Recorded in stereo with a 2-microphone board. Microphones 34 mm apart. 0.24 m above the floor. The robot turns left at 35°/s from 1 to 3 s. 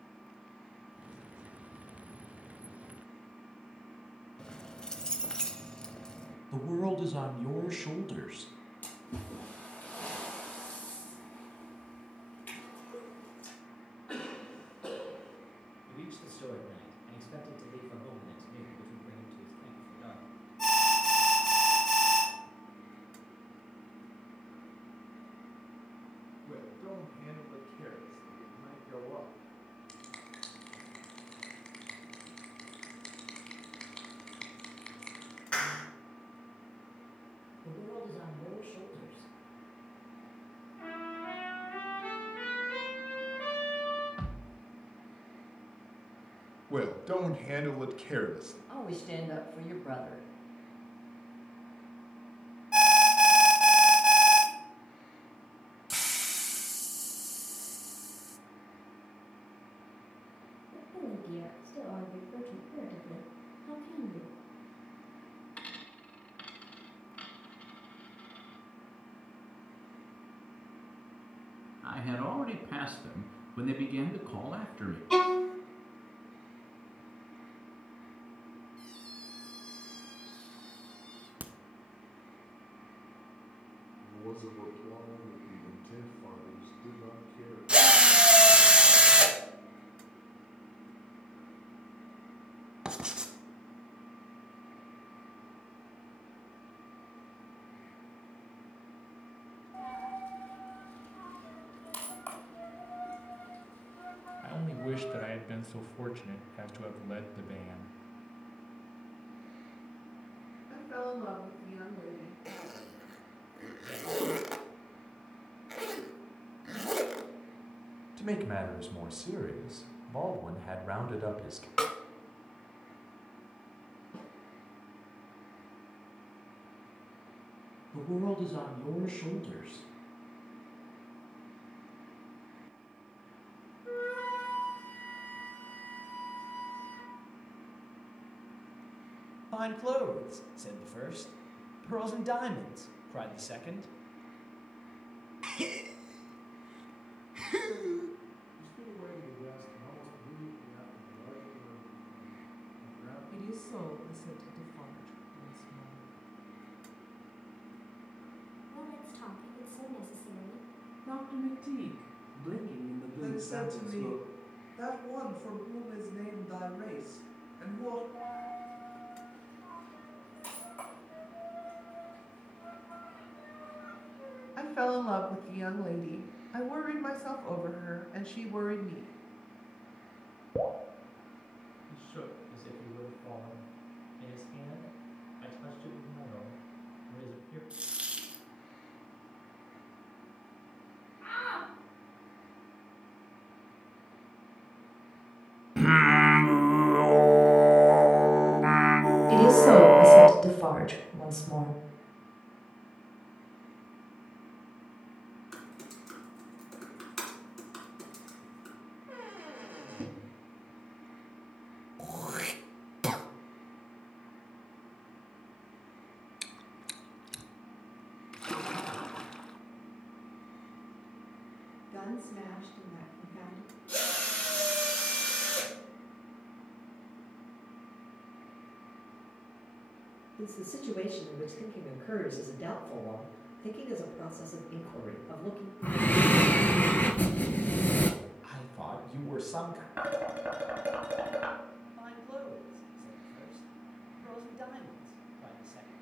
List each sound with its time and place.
4.4 s keys jangling: 20° left (ahead or behind), 0.6 m
6.5 s a man speaking: 5° right (ahead or behind), 1.6 m
8.8 s a splash: 75° left (ahead or behind), 4 m
14.1 s a cough: 30° left (ahead or behind), 1.9 m
15.9 s a man speaking: 40° left (ahead or behind), 3 m
20.6 s an alarm: 5° left (ahead or behind), 3 m
26.4 s a man speaking: 25° left (ahead or behind), 3 m
29.9 s a finger snap: 25° left (ahead or behind), 1.8 m
35.5 s a clap: 40° left (ahead or behind), 2.5 m
37.6 s a man speaking: 70° left (ahead or behind), 5.5 m
40.8 s a trumpet: 65° left (ahead or behind), 4.5 m
44.2 s a thud: 25° right (ahead or behind), 4 m
46.7 s a man speaking: 25° right (ahead or behind), 1.0 m
48.7 s a woman speaking: 25° left (ahead or behind), 1.3 m
52.7 s an alarm: 30° right (ahead or behind), 0.9 m
55.9 s a hiss: 5° right (ahead or behind), 0.6 m
60.7 s a woman speaking: 75° left (ahead or behind), 4.5 m
65.6 s a dropped coin: 45° left (ahead or behind), 1.0 m
71.8 s a man speaking: 55° right (ahead or behind), 1.8 m
75.1 s a violin: 10° left (ahead or behind), 0.9 m
78.8 s a squeak: 35° left (ahead or behind), 1.4 m
81.4 s a crack: 70° right (ahead or behind), 0.7 m
84.0 s a man speaking: 75° left (ahead or behind), 5.5 m
87.7 s a drill: 35° right (ahead or behind), 1.1 m
92.8 s writing: 30° right (ahead or behind), 1.1 m
99.7 s a dropped coin: 65° left (ahead or behind), 1.7 m
104.4 s a man speaking: 10° left (ahead or behind), 1.0 m
110.7 s a woman speaking: 55° left (ahead or behind), 3.5 m
112.5 s a zipper: 10° right (ahead or behind), 0.8 m
118.2 s a man speaking: 20° right (ahead or behind), 1.2 m
121.8 s a snare drum: 20° left (ahead or behind), 1.1 m
124.1 s a snare drum: 50° left (ahead or behind), 2 m
127.9 s a man speaking: 30° left (ahead or behind), 2 m
133.8 s a flute: 70° left (ahead or behind), 2.5 m
139.5 s a man speaking: 5° left (ahead or behind), 1.3 m
145.4 s a gasp: 25° right (ahead or behind), 0.5 m
148.6 s a man speaking: 65° left (ahead or behind), 3.5 m
153.3 s a woman speaking: 15° left (ahead or behind), 1.7 m
158.7 s a woman speaking: 55° left (ahead or behind), 2 m
161.1 s a woman speaking: 40° right (ahead or behind), 2.5 m
163.2 s a woman speaking: 10° left (ahead or behind), 3.5 m
168.1 s a dropped coin: 85° left, 5.5 m
174.6 s a woman speaking: 30° left (ahead or behind), 1.2 m
180.6 s dripping: 10° left (ahead or behind), 0.7 m
181.9 s a man speaking: 50° left (ahead or behind), 2.5 m
187.7 s a dropped coin: 35° right (ahead or behind), 1.1 m
191.2 s a shout: 65° left (ahead or behind), 2 m
195.8 s singing: 15° right (ahead or behind), 0.6 m
199.3 s a woman speaking: 15° left (ahead or behind), 1.5 m
205.5 s typing on a keyboard: 5° left (ahead or behind), 3 m
209.1 s a squeak: 65° right (ahead or behind), 1.4 m
212.0 s throat clearing: 15° right (ahead or behind), 0.6 m
216.4 s chewing: 5° left (ahead or behind), 0.5 m
218.3 s a splash: 20° left (ahead or behind), 0.5 m
221.9 s a woman speaking: 75° left (ahead or behind), 4 m
223.9 s a drill: 55° left (ahead or behind), 3.5 m
230.4 s a man speaking: 65° left (ahead or behind), 4 m
235.8 s breathing: 70° left (ahead or behind), 0.9 m
238.2 s a man speaking: 10° right (ahead or behind), 1.7 m
240.0 s dishes clattering: 75° right (ahead or behind), 2.5 m
242.0 s a man speaking: 35° right (ahead or behind), 1.1 m